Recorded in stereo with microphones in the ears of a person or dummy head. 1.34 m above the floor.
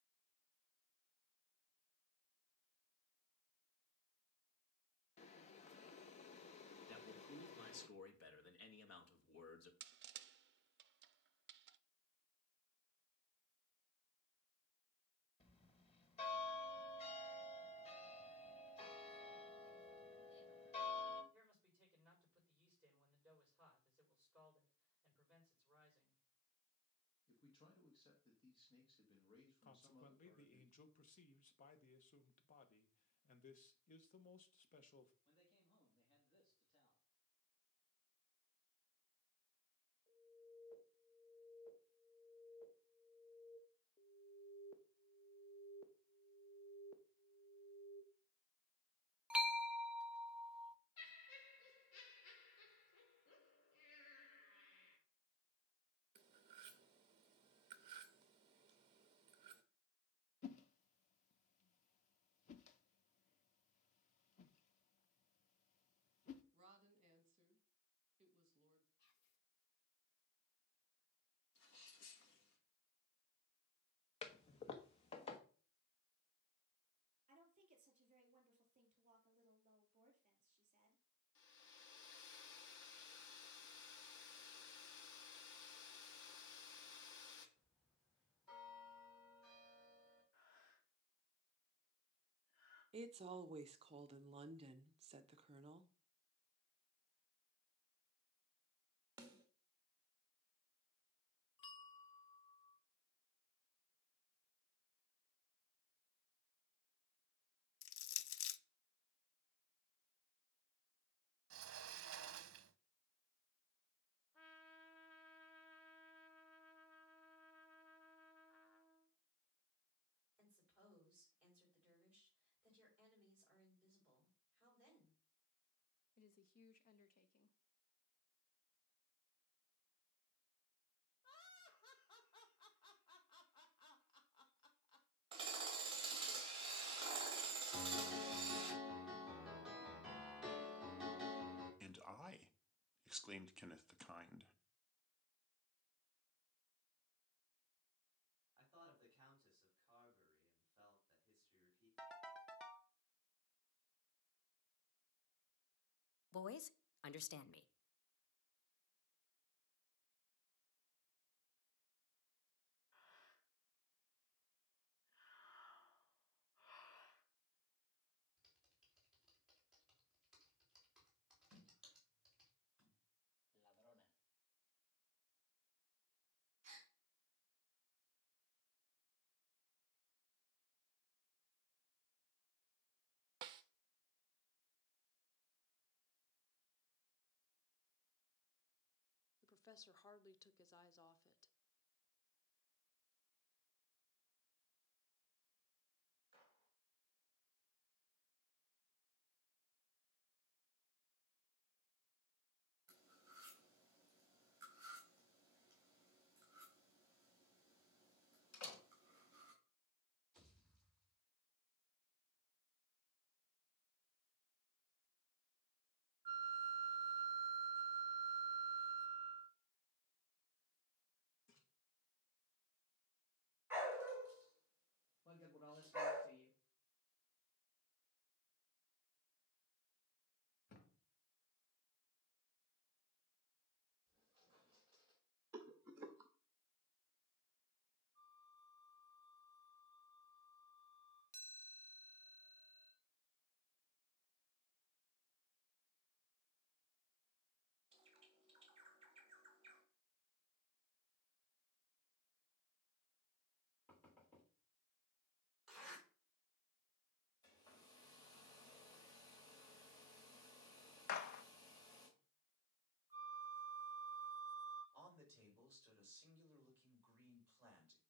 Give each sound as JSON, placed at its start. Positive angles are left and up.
{"t": 5.2, "sound": "boiling", "side_deg": 35, "distance_m": 0.8}
{"t": 6.9, "sound": "a man speaking", "side_deg": 85, "distance_m": 2.0}
{"t": 9.8, "sound": "crushing", "side_deg": -50, "distance_m": 0.5}
{"t": 15.4, "sound": "a bell", "side_deg": 40, "distance_m": 2.0}
{"t": 21.3, "sound": "a man speaking", "side_deg": -5, "distance_m": 6.0}
{"t": 27.3, "sound": "a man speaking", "side_deg": 30, "distance_m": 1.8}
{"t": 29.6, "sound": "a man speaking", "side_deg": 45, "distance_m": 1.1}
{"t": 35.2, "sound": "a man speaking", "side_deg": 30, "distance_m": 3.0}
{"t": 40.1, "sound": "an alarm", "side_deg": 10, "distance_m": 4.5}
{"t": 44.0, "sound": "an alarm", "side_deg": 15, "distance_m": 1.0}
{"t": 49.3, "sound": "a bell", "side_deg": -5, "distance_m": 0.6}
{"t": 51.0, "sound": "laughter", "side_deg": 75, "distance_m": 1.7}
{"t": 56.1, "sound": "cutlery clinking", "side_deg": -25, "distance_m": 0.7}
{"t": 60.4, "sound": "a whoosh", "side_deg": 45, "distance_m": 0.8}
{"t": 66.5, "sound": "a woman speaking", "side_deg": -40, "distance_m": 1.9}
{"t": 69.0, "sound": "whispering", "side_deg": 60, "distance_m": 1.3}
{"t": 71.5, "sound": "a sneeze", "side_deg": 65, "distance_m": 2.5}
{"t": 74.2, "sound": "a toilet flushing", "side_deg": 30, "distance_m": 1.2}
{"t": 77.3, "sound": "a woman speaking", "side_deg": -45, "distance_m": 2.5}
{"t": 81.3, "sound": "a hair dryer", "side_deg": 65, "distance_m": 1.6}
{"t": 87.6, "sound": "a bell", "side_deg": 0, "distance_m": 6.0}
{"t": 90.3, "sound": "breathing", "side_deg": 70, "distance_m": 3.0}
{"t": 92.9, "sound": "a woman speaking", "side_deg": -35, "distance_m": 0.6}
{"t": 99.2, "sound": "a snare drum", "side_deg": -25, "distance_m": 1.3}
{"t": 101.6, "sound": "a bell", "side_deg": 30, "distance_m": 0.7}
{"t": 107.8, "sound": "crushing", "side_deg": 75, "distance_m": 0.6}
{"t": 111.5, "sound": "a sliding door", "side_deg": -80, "distance_m": 0.6}
{"t": 114.3, "sound": "a trumpet", "side_deg": 5, "distance_m": 1.6}
{"t": 120.4, "sound": "a woman speaking", "side_deg": -5, "distance_m": 6.0}
{"t": 126.2, "sound": "a woman speaking", "side_deg": 50, "distance_m": 0.9}
{"t": 131.2, "sound": "laughter", "side_deg": 25, "distance_m": 1.9}
{"t": 135.3, "sound": "hammering", "side_deg": -30, "distance_m": 1.8}
{"t": 137.7, "sound": "a piano", "side_deg": 0, "distance_m": 4.0}
{"t": 141.8, "sound": "a man speaking", "side_deg": 0, "distance_m": 0.5}
{"t": 148.6, "sound": "a man speaking", "side_deg": -25, "distance_m": 3.5}
{"t": 152.0, "sound": "a ringtone", "side_deg": 0, "distance_m": 0.5}
{"t": 156.3, "sound": "a woman speaking", "side_deg": 65, "distance_m": 0.6}
{"t": 162.9, "sound": "breathing", "side_deg": 20, "distance_m": 2.0}
{"t": 168.4, "sound": "typing on a keyboard", "side_deg": -5, "distance_m": 3.0}
{"t": 171.5, "sound": "a thud", "side_deg": -5, "distance_m": 6.0}
{"t": 173.5, "sound": "a man speaking", "side_deg": 10, "distance_m": 2.0}
{"t": 176.6, "sound": "a gasp", "side_deg": -45, "distance_m": 2.0}
{"t": 183.4, "sound": "a snare drum", "side_deg": -30, "distance_m": 0.5}
{"t": 189.4, "sound": "a woman speaking", "side_deg": 25, "distance_m": 0.7}
{"t": 196.3, "sound": "a gunshot", "side_deg": -35, "distance_m": 5.0}
{"t": 202.9, "sound": "cutlery clinking", "side_deg": -20, "distance_m": 4.0}
{"t": 208.5, "sound": "a door slam", "side_deg": 85, "distance_m": 4.0}
{"t": 210.3, "sound": "a pop", "side_deg": 0, "distance_m": 6.0}
{"t": 216.2, "sound": "a flute", "side_deg": -30, "distance_m": 0.5}
{"t": 221.5, "sound": "a splash", "side_deg": 70, "distance_m": 2.5}
{"t": 223.7, "sound": "a dog barking", "side_deg": -10, "distance_m": 2.5}
{"t": 225.2, "sound": "a man speaking", "side_deg": 20, "distance_m": 2.0}
{"t": 230.7, "sound": "a thud", "side_deg": 45, "distance_m": 1.5}
{"t": 234.1, "sound": "a squeak", "side_deg": -30, "distance_m": 5.0}
{"t": 235.5, "sound": "a rattle", "side_deg": -15, "distance_m": 0.8}
{"t": 238.2, "sound": "a flute", "side_deg": 25, "distance_m": 2.0}
{"t": 241.3, "sound": "a chime", "side_deg": 15, "distance_m": 1.3}
{"t": 247.9, "sound": "a bird", "side_deg": -30, "distance_m": 1.7}
{"t": 253.9, "sound": "knocking", "side_deg": 10, "distance_m": 2.5}
{"t": 255.7, "sound": "a zipper", "side_deg": 0, "distance_m": 5.5}
{"t": 257.4, "sound": "a hair dryer", "side_deg": 20, "distance_m": 2.5}
{"t": 261.1, "sound": "a gunshot", "side_deg": 55, "distance_m": 0.9}
{"t": 263.1, "sound": "a flute", "side_deg": -15, "distance_m": 3.0}
{"t": 264.9, "sound": "a man speaking", "side_deg": -10, "distance_m": 5.5}